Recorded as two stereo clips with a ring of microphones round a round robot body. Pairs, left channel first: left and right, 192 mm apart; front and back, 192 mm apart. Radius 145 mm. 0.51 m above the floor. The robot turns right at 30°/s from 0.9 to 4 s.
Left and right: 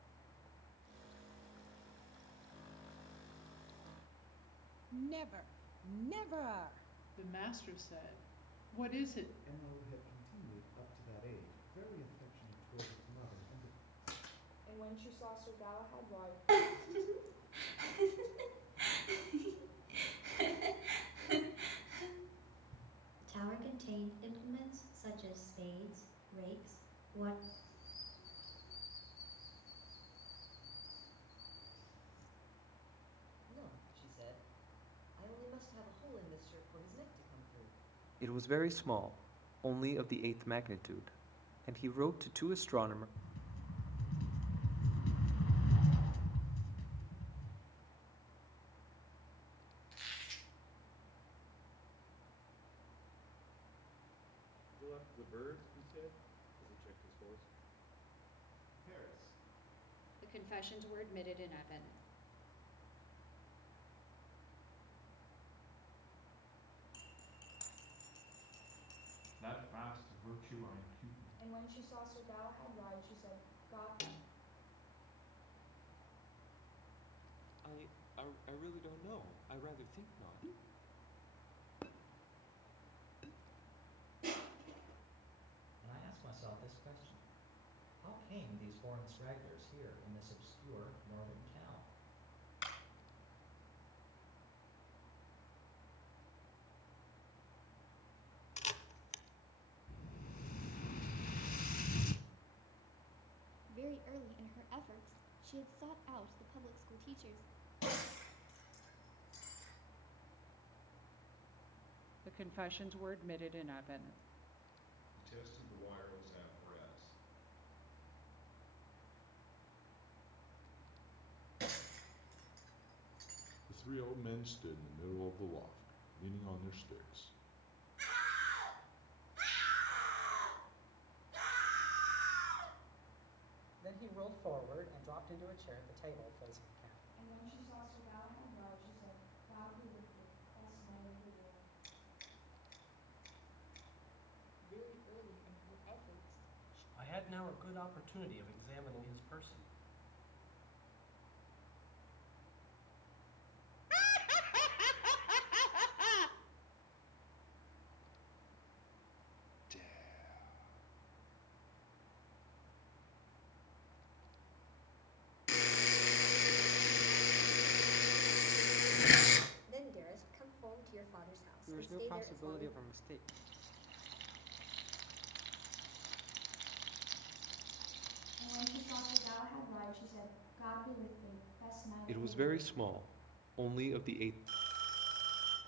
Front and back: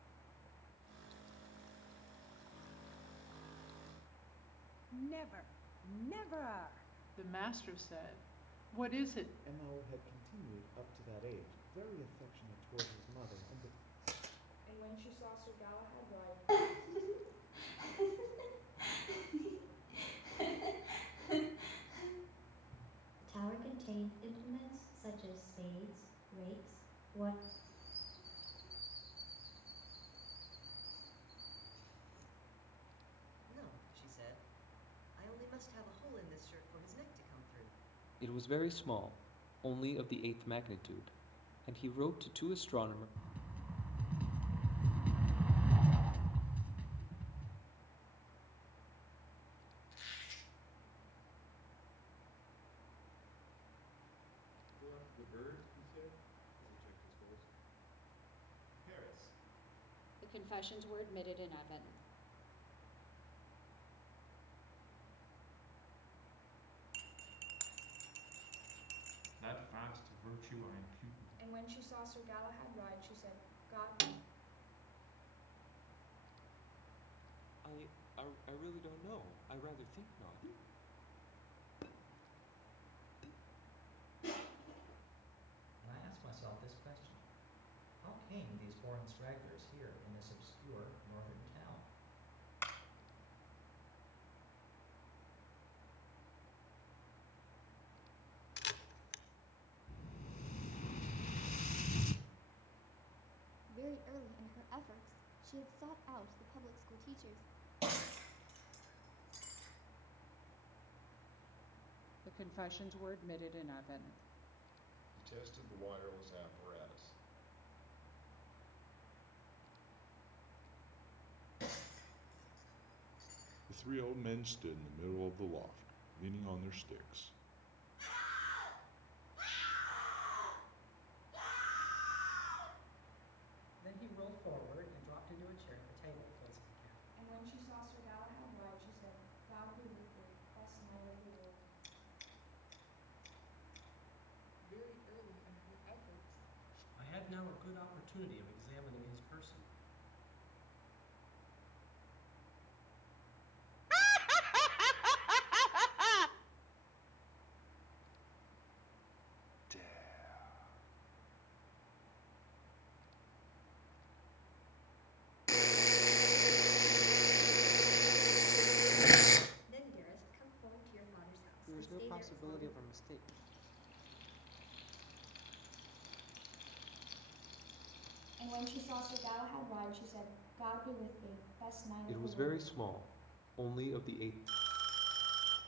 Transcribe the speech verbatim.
Never, never. The master said, "What is it?" And now it had continued up to that age, very affectionate towards its mother, and the And when she saw Sir Galahad ride The tower contained implements such as spades, rakes, what "No," she said. "I only must have a hole in this shirt for his neck to come through." It was very small, only of the eighth magnitude, and he wrote to two astronomers "Go after the bird," he said, as he checked his horse. "Paris." The confessions were admitted in evidence. "That fast virtue I impute." And when she saw Sir Galahad ride, she said, "God I, I, I really don't know. I rather think not." And I ask myself this question. How came these foreign stragglers here in this obscure northern town? Very early in her efforts, she had sought out the public school teachers. The confessions were admitted in evidence. He tested the wireless apparatus. The three old men stood in the middle of the loft, leaning on their sticks. Then he rolled forward and dropped into a chair at the table facing the camp. And when she saw Sir Galahad ride, she said, "God be with thee, thou small wicked boy." Very early in her efforts, I had now a good opportunity of examining his person. Then, dearest, come home to your father's house. There is no possibility of a mistake. And when she saw Sir Galahad ride, she said, "God be with thee, thou smiling." It was very small, only of the eighth.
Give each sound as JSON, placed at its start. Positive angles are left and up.
{"t": 4.9, "sound": "a woman speaking", "azimuth_deg": -70, "distance_m": 0.7}
{"t": 7.2, "sound": "a woman speaking", "azimuth_deg": 80, "distance_m": 1.6}
{"t": 9.4, "sound": "a man speaking", "azimuth_deg": 125, "distance_m": 1.6}
{"t": 12.8, "sound": "footsteps", "azimuth_deg": 160, "distance_m": 1.3}
{"t": 14.7, "sound": "a woman speaking", "azimuth_deg": 30, "distance_m": 2.0}
{"t": 16.5, "sound": "a giggle", "azimuth_deg": -75, "distance_m": 3.0}
{"t": 23.2, "sound": "a woman speaking", "azimuth_deg": -90, "distance_m": 2.5}
{"t": 27.4, "sound": "a squeak", "azimuth_deg": 120, "distance_m": 3.5}
{"t": 33.5, "sound": "a man speaking", "azimuth_deg": -160, "distance_m": 2.0}
{"t": 38.2, "sound": "a man speaking", "azimuth_deg": -25, "distance_m": 0.7}
{"t": 43.2, "sound": "a rattle", "azimuth_deg": 95, "distance_m": 1.3}
{"t": 49.9, "sound": "a squeak", "azimuth_deg": 5, "distance_m": 6.5}
{"t": 54.8, "sound": "a man speaking", "azimuth_deg": 10, "distance_m": 8.0}
{"t": 58.9, "sound": "a man speaking", "azimuth_deg": 180, "distance_m": 4.0}
{"t": 60.2, "sound": "a woman speaking", "azimuth_deg": 60, "distance_m": 1.9}
{"t": 66.9, "sound": "cutlery clinking", "azimuth_deg": 165, "distance_m": 1.7}
{"t": 69.4, "sound": "a man speaking", "azimuth_deg": -175, "distance_m": 3.5}
{"t": 71.4, "sound": "a woman speaking", "azimuth_deg": 165, "distance_m": 3.0}
{"t": 74.0, "sound": "a snare drum", "azimuth_deg": 150, "distance_m": 0.6}
{"t": 77.6, "sound": "a man speaking", "azimuth_deg": 45, "distance_m": 1.1}
{"t": 80.4, "sound": "a pop", "azimuth_deg": 10, "distance_m": 1.4}
{"t": 84.2, "sound": "crushing", "azimuth_deg": -50, "distance_m": 7.5}
{"t": 85.8, "sound": "a man speaking", "azimuth_deg": -145, "distance_m": 2.5}
{"t": 92.6, "sound": "a clap", "azimuth_deg": 80, "distance_m": 5.0}
{"t": 98.6, "sound": "a camera shutter", "azimuth_deg": 35, "distance_m": 0.8}
{"t": 99.9, "sound": "an explosion", "azimuth_deg": 50, "distance_m": 0.8}
{"t": 103.7, "sound": "a woman speaking", "azimuth_deg": -120, "distance_m": 1.0}
{"t": 107.8, "sound": "breaking glass", "azimuth_deg": 120, "distance_m": 9.0}
{"t": 112.2, "sound": "a woman speaking", "azimuth_deg": -30, "distance_m": 0.9}
{"t": 115.2, "sound": "a man speaking", "azimuth_deg": 115, "distance_m": 3.0}
{"t": 121.6, "sound": "breaking glass", "azimuth_deg": -55, "distance_m": 5.0}
{"t": 123.7, "sound": "a man speaking", "azimuth_deg": 145, "distance_m": 1.0}
{"t": 128.0, "sound": "a scream", "azimuth_deg": -70, "distance_m": 4.0}
{"t": 133.8, "sound": "a man speaking", "azimuth_deg": -20, "distance_m": 3.0}
{"t": 137.2, "sound": "a woman speaking", "azimuth_deg": 155, "distance_m": 5.0}
{"t": 141.8, "sound": "scissors", "azimuth_deg": 50, "distance_m": 5.5}
{"t": 144.6, "sound": "a woman speaking", "azimuth_deg": 35, "distance_m": 2.5}
{"t": 146.9, "sound": "a man speaking", "azimuth_deg": 10, "distance_m": 3.0}
{"t": 153.9, "sound": "laughter", "azimuth_deg": 90, "distance_m": 0.9}
{"t": 159.7, "sound": "whispering", "azimuth_deg": 75, "distance_m": 0.9}
{"t": 165.5, "sound": "a buzzer", "azimuth_deg": 75, "distance_m": 1.6}
{"t": 169.7, "sound": "a woman speaking", "azimuth_deg": -20, "distance_m": 2.5}
{"t": 171.7, "sound": "a man speaking", "azimuth_deg": -30, "distance_m": 0.9}
{"t": 173.3, "sound": "frying", "azimuth_deg": -60, "distance_m": 0.9}
{"t": 178.4, "sound": "a woman speaking", "azimuth_deg": 120, "distance_m": 4.0}
{"t": 182.1, "sound": "a man speaking", "azimuth_deg": -65, "distance_m": 0.9}
{"t": 184.5, "sound": "a phone ringing", "azimuth_deg": -145, "distance_m": 2.0}